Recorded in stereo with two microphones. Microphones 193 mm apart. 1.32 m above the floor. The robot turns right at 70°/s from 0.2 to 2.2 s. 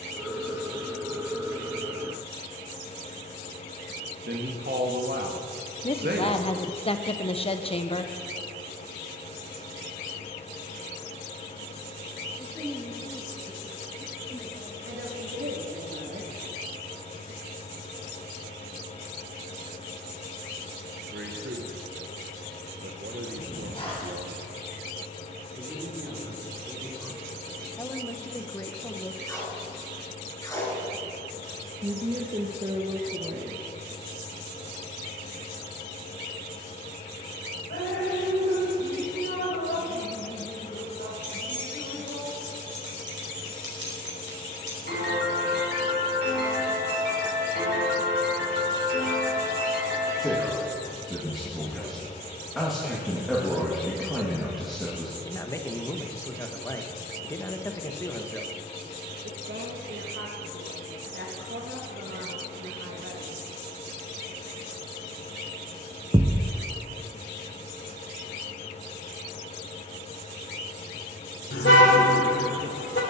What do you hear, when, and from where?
4.3 s a man speaking: 60° right (ahead or behind), 1.8 m
5.8 s a woman speaking: 30° left (ahead or behind), 0.8 m
12.4 s a woman speaking: 20° left (ahead or behind), 6.5 m
14.8 s a woman speaking: 80° right, 3 m
21.1 s a man speaking: 70° right (ahead or behind), 1.1 m
23.4 s breathing: 30° left (ahead or behind), 3 m
25.5 s a man speaking: 10° right (ahead or behind), 4.5 m
27.8 s a woman speaking: 15° left (ahead or behind), 1.1 m
29.3 s tape being pulled: 15° left (ahead or behind), 3 m
31.8 s a woman speaking: 30° right (ahead or behind), 1.2 m
37.7 s dripping: 70° left (ahead or behind), 4.5 m
41.2 s keys jangling: 85° right, 5 m
44.9 s a piano: 60° right (ahead or behind), 6.5 m
50.2 s a man speaking: centre (ahead or behind), 2 m
55.2 s a man speaking: 15° left (ahead or behind), 1.2 m
59.2 s a woman speaking: 80° right, 1.6 m
66.1 s a thud: 25° right (ahead or behind), 0.6 m
71.5 s a car horn: 75° left (ahead or behind), 2.5 m